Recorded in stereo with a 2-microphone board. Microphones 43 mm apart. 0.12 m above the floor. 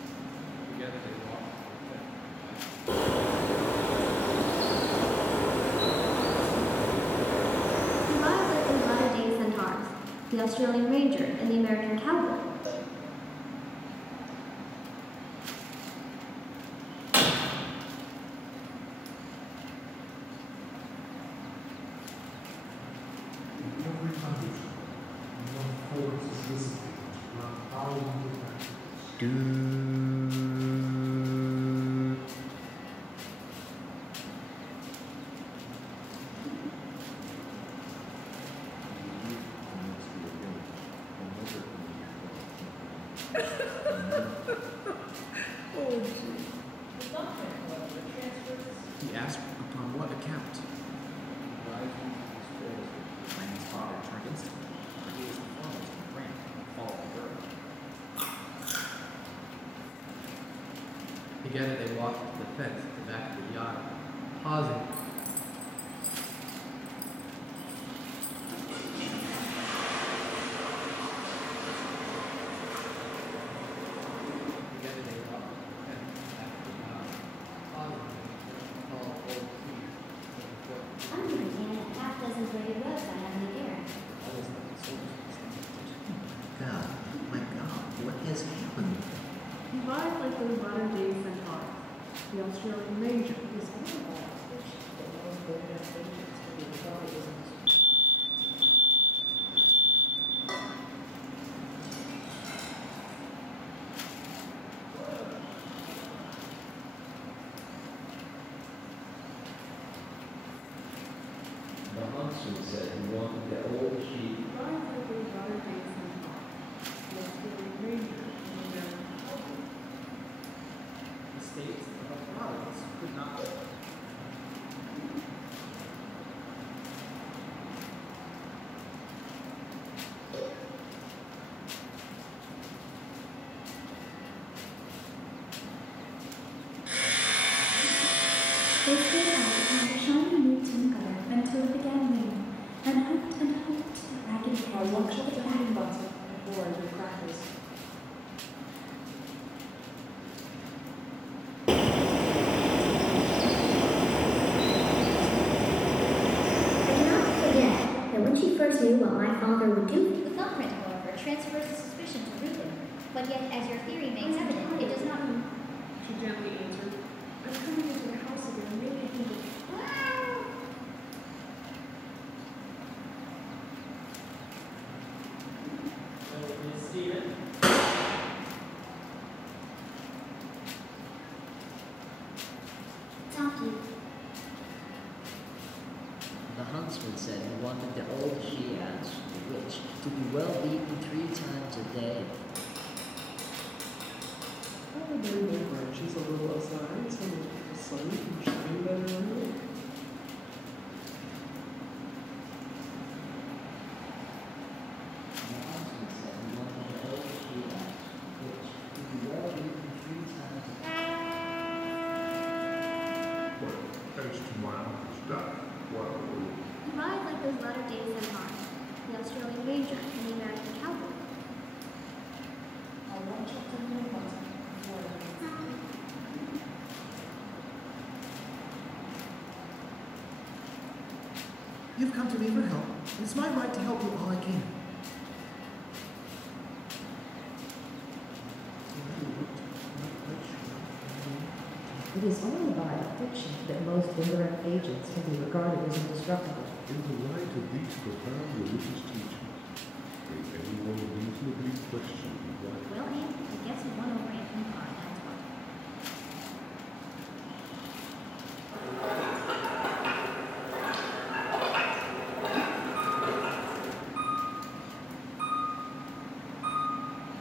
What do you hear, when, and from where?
0.7 s a man speaking: 30° right (ahead or behind), 1.3 m; by 2.8 s 35° right (ahead or behind), 3 m
2.9 s a bird: 45° left (ahead or behind), 1.9 m
8.1 s a woman speaking: 15° right (ahead or behind), 1.2 m
12.7 s a cowbell: 60° right (ahead or behind), 1.6 m
17.1 s breaking glass: 40° right (ahead or behind), 3.5 m
23.6 s a man speaking: 45° right (ahead or behind), 3 m
29.2 s singing: 30° left (ahead or behind), 0.8 m
38.9 s a man speaking: 35° left (ahead or behind), 1.5 m
43.3 s a giggle: 50° left (ahead or behind), 0.6 m
47.0 s a woman speaking: 25° left (ahead or behind), 3 m
49.0 s a man speaking: 10° right (ahead or behind), 1.2 m
51.4 s a man speaking: 10° left (ahead or behind), 4 m
53.4 s a man speaking: 10° left (ahead or behind), 1.4 m
58.2 s chewing: 15° left (ahead or behind), 1.9 m
61.4 s a man speaking: 5° left (ahead or behind), 1.1 m
64.9 s keys jangling: 25° left (ahead or behind), 1.0 m
68.5 s a toilet flushing: 30° right (ahead or behind), 1.6 m
74.7 s a man speaking: 30° right (ahead or behind), 2 m
81.1 s a woman speaking: centre (ahead or behind), 4 m
84.1 s a man speaking: centre (ahead or behind), 2.5 m
86.1 s a man speaking: 15° left (ahead or behind), 1.6 m
89.7 s a woman speaking: 25° right (ahead or behind), 1.1 m
93.4 s a woman speaking: 10° right (ahead or behind), 2.5 m
97.7 s a fire alarm: 25° right (ahead or behind), 2.5 m
100.5 s dishes clattering: 15° left (ahead or behind), 3.5 m
104.9 s a man speaking: 5° right (ahead or behind), 4 m
111.9 s a man speaking: 30° right (ahead or behind), 2.5 m
114.4 s a woman speaking: 45° right (ahead or behind), 1.9 m
121.3 s a man speaking: 25° right (ahead or behind), 1.1 m
123.4 s a cowbell: 25° left (ahead or behind), 3 m
130.3 s a cowbell: 25° left (ahead or behind), 2.5 m
136.9 s hammering: 35° right (ahead or behind), 0.8 m
138.9 s a woman speaking: 40° left (ahead or behind), 1.5 m
144.7 s a woman speaking: 30° right (ahead or behind), 3 m
151.7 s a bird: 20° right (ahead or behind), 0.8 m
156.9 s a woman speaking: 40° left (ahead or behind), 1.9 m
160.2 s a woman speaking: 10° left (ahead or behind), 2.5 m
164.2 s a woman speaking: 45° right (ahead or behind), 1.9 m
169.6 s a cat meowing: 35° right (ahead or behind), 2.5 m
176.2 s a woman speaking: 25° right (ahead or behind), 5 m
177.6 s a gunshot: 10° left (ahead or behind), 1.6 m
183.3 s a woman speaking: 5° right (ahead or behind), 2.5 m
186.5 s a man speaking: 15° left (ahead or behind), 1.0 m
192.6 s ticking: 10° right (ahead or behind), 4 m
194.9 s a woman speaking: 10° left (ahead or behind), 2.5 m
198.5 s a snare drum: 15° left (ahead or behind), 0.9 m
205.4 s a man speaking: 30° left (ahead or behind), 2.5 m
210.8 s a trumpet: 20° left (ahead or behind), 1.0 m
213.6 s a man speaking: 10° right (ahead or behind), 1.3 m
216.8 s a woman speaking: 10° right (ahead or behind), 1.2 m
223.1 s a woman speaking: 5° right (ahead or behind), 5 m
225.4 s a woman speaking: 10° left (ahead or behind), 1.6 m
232.0 s a man speaking: centre (ahead or behind), 1.1 m
238.9 s a man speaking: 5° left (ahead or behind), 1.2 m
242.1 s a woman speaking: 25° left (ahead or behind), 1.1 m
246.9 s a man speaking: 25° right (ahead or behind), 1.3 m
252.9 s a woman speaking: 20° right (ahead or behind), 1.4 m
258.7 s dishes clattering: 30° right (ahead or behind), 2 m
262.9 s a camera shutter: 50° right (ahead or behind), 3 m